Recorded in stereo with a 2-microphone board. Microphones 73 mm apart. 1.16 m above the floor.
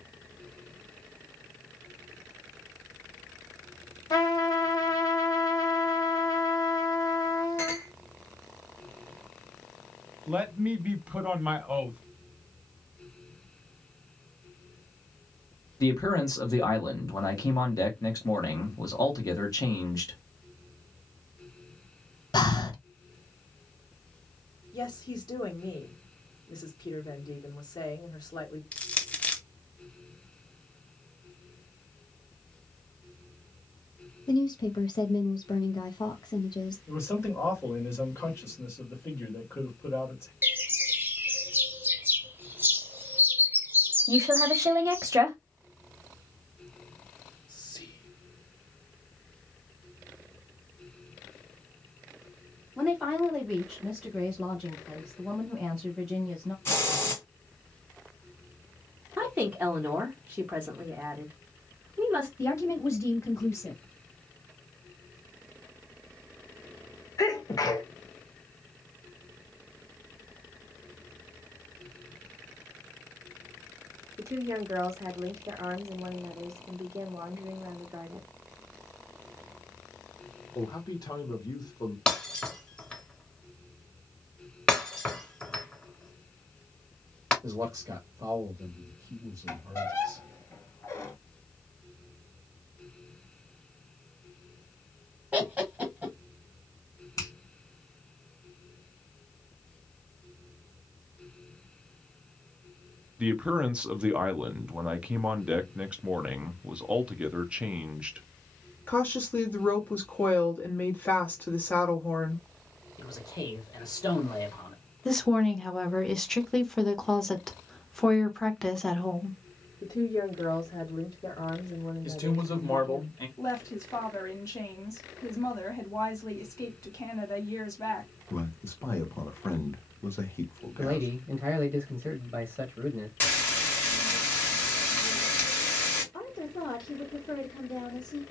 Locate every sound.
4.1 s a trumpet: 60° left (ahead or behind), 1.3 m
7.6 s a clink: 35° left (ahead or behind), 1.3 m
10.3 s a man speaking: 20° right (ahead or behind), 0.8 m
15.8 s a man speaking: 55° left (ahead or behind), 1.4 m
22.3 s breathing: 80° left, 0.6 m
24.7 s a woman speaking: 75° left (ahead or behind), 1.7 m
28.7 s crushing: 15° left (ahead or behind), 0.6 m
34.3 s a woman speaking: 85° left, 0.9 m
36.9 s a man speaking: 40° left (ahead or behind), 1.7 m
40.4 s a bird: 30° right (ahead or behind), 0.5 m
44.1 s a woman speaking: 45° right (ahead or behind), 1.1 m
47.5 s whispering: 80° left, 1.4 m
52.8 s a woman speaking: 5° right (ahead or behind), 1.5 m
56.6 s a hiss: 35° left (ahead or behind), 1.9 m
59.2 s a woman speaking: 20° right (ahead or behind), 1.0 m
62.4 s a woman speaking: 45° left (ahead or behind), 1.3 m
67.2 s a sneeze: 55° left (ahead or behind), 1.1 m
74.2 s a woman speaking: 45° right (ahead or behind), 1.0 m
80.5 s a man speaking: 65° left (ahead or behind), 1.1 m
82.1 s breaking glass: 10° left (ahead or behind), 2.0 m
87.4 s a man speaking: 50° right (ahead or behind), 1.0 m
89.5 s a squeak: 40° left (ahead or behind), 2.0 m
95.3 s laughter: 15° right (ahead or behind), 0.9 m
97.2 s a finger snap: 55° left (ahead or behind), 1.8 m
103.2 s a man speaking: 15° right (ahead or behind), 0.5 m
108.9 s a woman speaking: 25° left (ahead or behind), 1.4 m
113.0 s a man speaking: 65° left (ahead or behind), 1.4 m
115.0 s a woman speaking: 5° left (ahead or behind), 0.8 m
119.8 s a woman speaking: 75° left (ahead or behind), 1.3 m
122.0 s a man speaking: 60° left (ahead or behind), 1.2 m
123.4 s a woman speaking: 50° left (ahead or behind), 1.8 m
128.3 s a man speaking: 35° left (ahead or behind), 0.9 m
130.8 s a man speaking: 30° right (ahead or behind), 0.8 m
133.2 s frying: 30° left (ahead or behind), 1.6 m
136.1 s a woman speaking: 75° left (ahead or behind), 1.5 m